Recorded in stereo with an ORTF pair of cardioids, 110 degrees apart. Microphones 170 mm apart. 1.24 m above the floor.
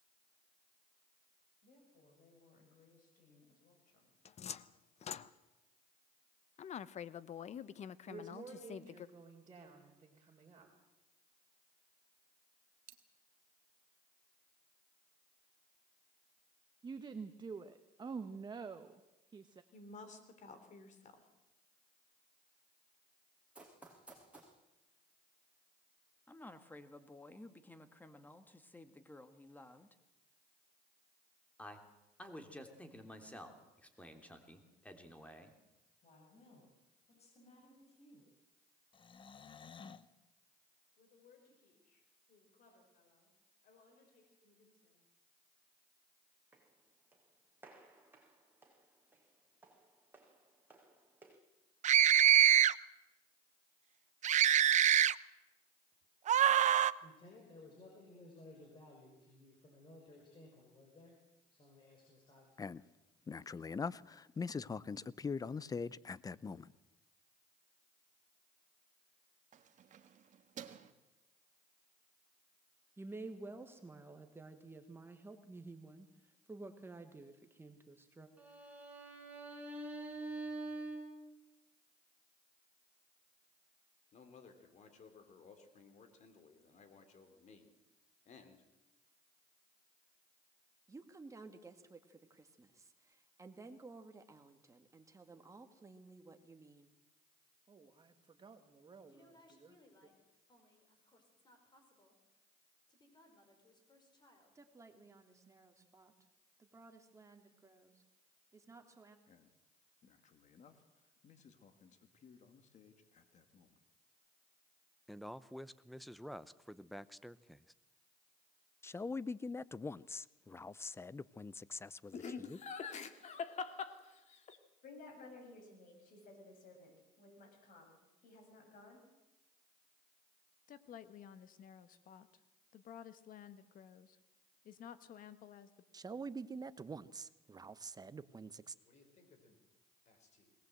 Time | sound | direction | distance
1.6 | a woman speaking | 55° left | 8.5 m
4.2 | a cupboard door | 40° left | 0.8 m
6.6 | a woman speaking | 45° left | 0.8 m
8.1 | a woman speaking | 25° right | 4 m
12.9 | a dropped coin | 65° right | 1.6 m
16.8 | a woman speaking | 30° right | 1.1 m
19.7 | a woman speaking | 50° left | 3.5 m
23.6 | running footsteps | 10° right | 5 m
26.3 | a woman speaking | 10° left | 1.8 m
31.6 | a man speaking | 10° left | 3 m
36.0 | a woman speaking | 40° left | 8 m
38.9 | snoring | 30° left | 0.9 m
41.0 | a woman speaking | 60° left | 5 m
46.5 | footsteps | 15° right | 4.5 m
51.8 | a scream | 50° right | 0.8 m
57.0 | a man speaking | 30° left | 5.5 m
62.6 | a man speaking | 25° left | 0.6 m
69.5 | keys jangling | 50° right | 1.5 m
73.0 | a woman speaking | 15° right | 1.6 m
78.4 | a violin | 10° right | 6 m
84.1 | a man speaking | 50° left | 3.5 m
90.9 | a woman speaking | 20° right | 2 m
97.7 | a man speaking | 30° right | 2 m
99.1 | a woman speaking | 25° left | 5.5 m
104.5 | a woman speaking | 20° right | 3 m
109.3 | a man speaking | 50° left | 2 m
115.1 | a man speaking | straight ahead | 0.8 m
118.8 | a man speaking | 15° left | 0.6 m
122.1 | laughter | 45° left | 2.5 m
124.8 | a woman speaking | 60° left | 8 m
130.7 | a woman speaking | 60° left | 1.5 m
135.9 | a man speaking | 25° right | 0.9 m
138.8 | a man speaking | 50° left | 5.5 m